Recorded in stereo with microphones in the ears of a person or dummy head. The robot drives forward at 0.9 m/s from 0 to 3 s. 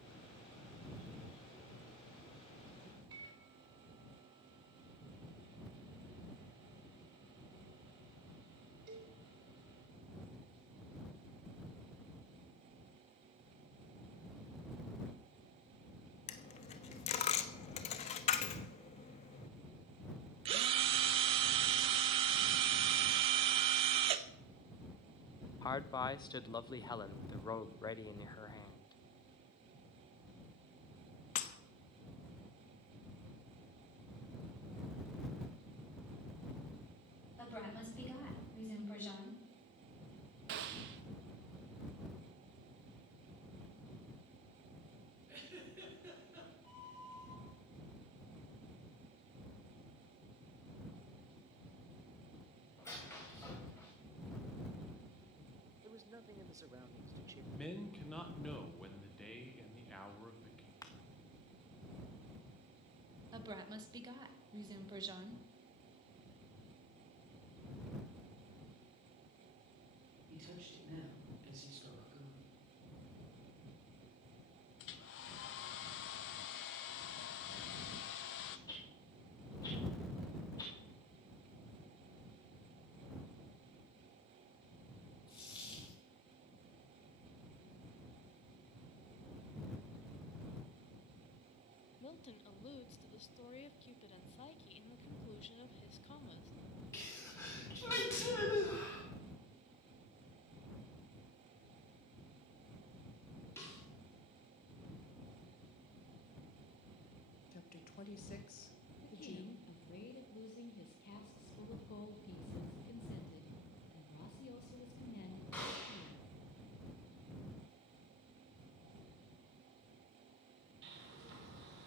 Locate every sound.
3.1 s a microwave: 20° right (ahead or behind), 4 m
8.9 s a cowbell: 50° right (ahead or behind), 2 m
16.3 s a dropped coin: 35° left (ahead or behind), 1.2 m
20.4 s a drill: 30° right (ahead or behind), 0.8 m
25.6 s a man speaking: 20° left (ahead or behind), 0.6 m
31.4 s breaking glass: 40° left (ahead or behind), 1.3 m
37.4 s a woman speaking: 10° left (ahead or behind), 9 m
40.5 s a gunshot: 60° right (ahead or behind), 1.4 m
45.3 s a giggle: 10° right (ahead or behind), 7 m
46.6 s a flute: 40° left (ahead or behind), 6 m
52.8 s a squeak: 15° left (ahead or behind), 4.5 m
55.8 s a man speaking: 15° right (ahead or behind), 0.5 m
57.5 s a man speaking: 5° left (ahead or behind), 1.5 m
60.8 s crushing: 15° left (ahead or behind), 1.4 m
63.3 s a woman speaking: 20° right (ahead or behind), 1.8 m
70.3 s a man speaking: 45° right (ahead or behind), 4 m
74.8 s a hair dryer: 65° left (ahead or behind), 1.3 m
78.7 s a whoosh: 20° left (ahead or behind), 4 m
85.3 s a dropped coin: 20° left (ahead or behind), 6 m
92.0 s a woman speaking: 35° left (ahead or behind), 0.7 m
96.9 s a sneeze: 15° left (ahead or behind), 6 m
103.6 s a snare drum: 15° left (ahead or behind), 4 m
107.5 s a woman speaking: 45° left (ahead or behind), 1.7 m
109.0 s a woman speaking: 50° left (ahead or behind), 1.3 m
115.5 s a gunshot: 10° left (ahead or behind), 6.5 m
120.8 s a bird: 60° right (ahead or behind), 4 m